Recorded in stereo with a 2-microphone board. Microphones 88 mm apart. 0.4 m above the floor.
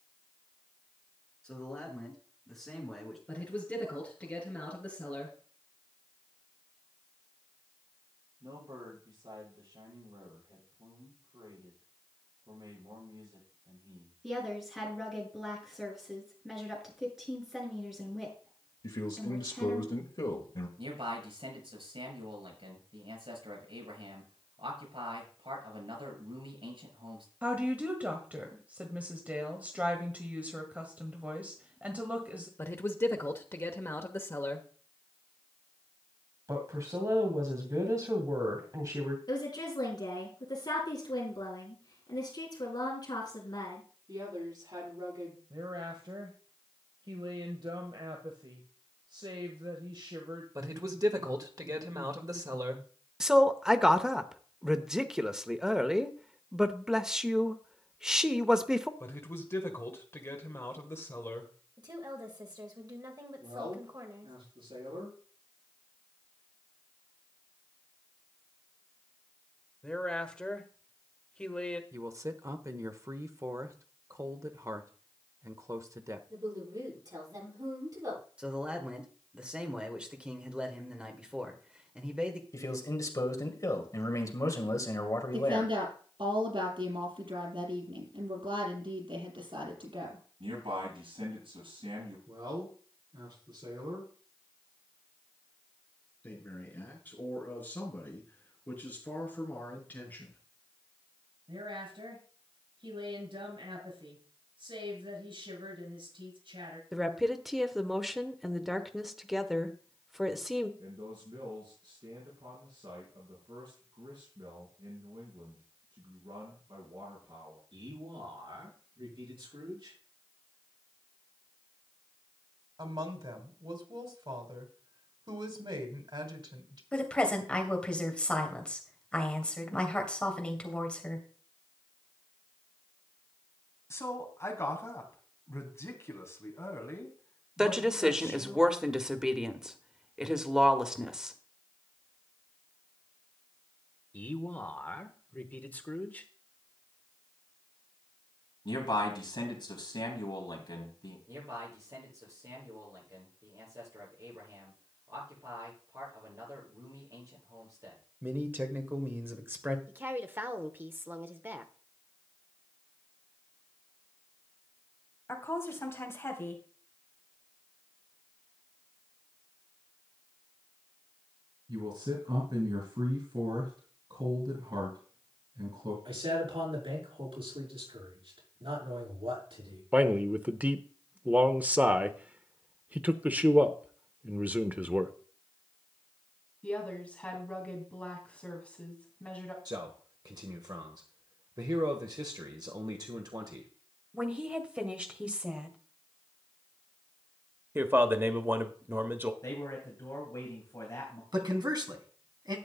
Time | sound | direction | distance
1.4 | a man speaking | 10° left (ahead or behind) | 6.5 m
3.3 | a man speaking | 15° left (ahead or behind) | 6 m
8.4 | a man speaking | 50° right (ahead or behind) | 9.5 m
14.2 | a woman speaking | 5° right (ahead or behind) | 6 m
18.8 | a man speaking | 50° left (ahead or behind) | 1.4 m
20.8 | a man speaking | 80° right | 6 m
27.4 | a woman speaking | 15° right (ahead or behind) | 1.6 m
32.6 | a man speaking | 30° left (ahead or behind) | 1.0 m
36.5 | a woman speaking | 45° right (ahead or behind) | 2.5 m
39.3 | a woman speaking | 50° left (ahead or behind) | 4 m
44.1 | a woman speaking | 50° right (ahead or behind) | 9.5 m
45.5 | a woman speaking | 55° right (ahead or behind) | 1.5 m
50.5 | a man speaking | 40° right (ahead or behind) | 1.8 m
53.2 | a man speaking | 5° right (ahead or behind) | 0.8 m
59.0 | a man speaking | 30° left (ahead or behind) | 1.7 m
61.8 | a woman speaking | 50° right (ahead or behind) | 2.0 m
63.4 | a man speaking | 70° right (ahead or behind) | 8 m
69.8 | a woman speaking | 10° left (ahead or behind) | 1.3 m
71.9 | a man speaking | 35° right (ahead or behind) | 1.0 m
76.3 | a woman speaking | 45° right (ahead or behind) | 9 m
78.4 | a man speaking | 10° right (ahead or behind) | 1.6 m
82.5 | a man speaking | 40° left (ahead or behind) | 2 m
85.3 | a woman speaking | 70° right (ahead or behind) | 6 m
90.4 | a man speaking | 80° right | 7.5 m
92.3 | a man speaking | 55° right (ahead or behind) | 9 m
96.2 | a man speaking | 20° left (ahead or behind) | 5.5 m
101.5 | a woman speaking | 75° right (ahead or behind) | 5.5 m
106.9 | a woman speaking | 5° right (ahead or behind) | 1.0 m
110.8 | a man speaking | 60° right (ahead or behind) | 4.5 m
117.7 | a man speaking | 65° right (ahead or behind) | 6.5 m
122.8 | a woman speaking | 55° right (ahead or behind) | 2.5 m
126.9 | a woman speaking | 10° left (ahead or behind) | 2.5 m
133.9 | a man speaking | 30° left (ahead or behind) | 2.5 m
137.6 | a woman speaking | 5° right (ahead or behind) | 1.3 m
144.1 | a man speaking | 20° left (ahead or behind) | 1.0 m
148.7 | a man speaking | 55° left (ahead or behind) | 3 m
151.3 | a man speaking | 40° right (ahead or behind) | 8.5 m
158.2 | a man speaking | 25° right (ahead or behind) | 1.7 m
159.9 | a woman speaking | 25° right (ahead or behind) | 0.9 m
165.3 | a woman speaking | 30° left (ahead or behind) | 3 m
171.7 | a man speaking | 55° right (ahead or behind) | 3 m
176.1 | a man speaking | 75° right (ahead or behind) | 7 m
179.9 | a man speaking | 20° right (ahead or behind) | 0.8 m
186.6 | a woman speaking | 15° left (ahead or behind) | 3 m
189.7 | a man speaking | 50° right (ahead or behind) | 1.3 m
194.1 | a woman speaking | 15° right (ahead or behind) | 2.0 m
197.8 | a man speaking | 25° right (ahead or behind) | 1.1 m
199.4 | a man speaking | 35° left (ahead or behind) | 3 m
201.3 | a man speaking | 50° right (ahead or behind) | 2.5 m